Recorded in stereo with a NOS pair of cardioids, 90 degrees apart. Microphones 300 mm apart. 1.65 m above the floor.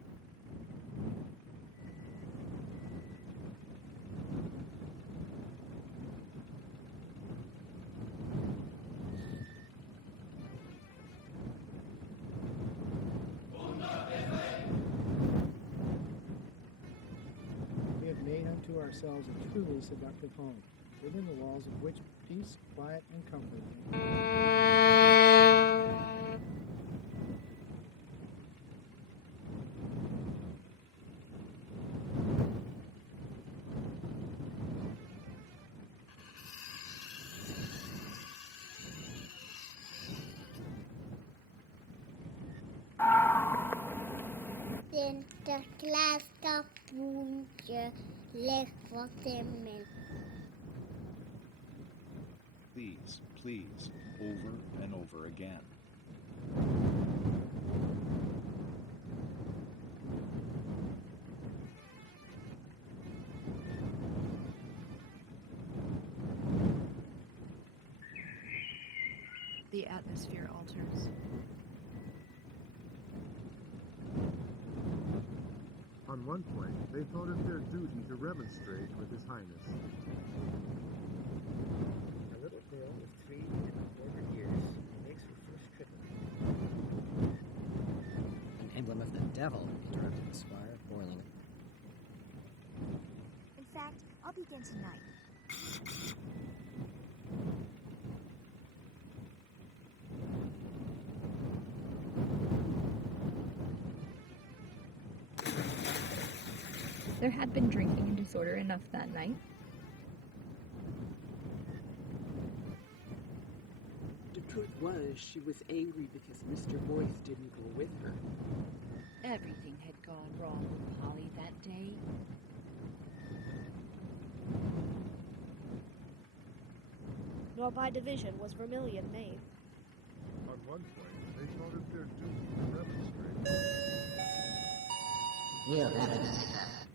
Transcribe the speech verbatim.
We have made unto ourselves a truly seductive home, within the walls of which peace, quiet, and comfort. Sinterklaas kapoentje ligt wat in mijn. Please, please, over and over again. The atmosphere alters. On one point, they thought it their duty to remonstrate with His Highness. A little girl with three and a quarter years makes her first trip. An emblem of the devil, interrupted the squire, boiling. In fact, I'll begin tonight. There had been drinking and disorder enough that night. The truth was, she was angry because Mister Boyce didn't go with her. Everything had gone wrong with Polly that day. Nor by division was vermilion made. On one point, they thought it their duty to remonstrate. Yield evidence.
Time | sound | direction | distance
9.1 | a thud | 35° left | ?
13.5 | a shout | 65° left | ?
18.0 | a man speaking | 70° left | ?
23.9 | a violin | 35° left | ?
36.1 | cutlery clinking | 55° left | ?
43.0 | a scream | 5° left | ?
44.9 | singing | 30° right | ?
52.8 | a man speaking | 25° left | ?
68.0 | a bird | 60° left | ?
69.7 | a woman speaking | 55° right | ?
76.1 | a man speaking | 10° left | ?
82.3 | a man speaking | 40° left | ?
88.6 | a man speaking | 50° left | ?
93.6 | a woman speaking | 10° right | ?
95.5 | a drill | 40° left | ?
105.4 | a splash | 40° left | ?
107.2 | a woman speaking | 30° right | ?
114.3 | a woman speaking | 50° left | ?
119.2 | a woman speaking | 30° right | ?
127.5 | a woman speaking | 20° right | ?
130.5 | a man speaking | 45° right | ?
133.4 | a doorbell | 50° right | ?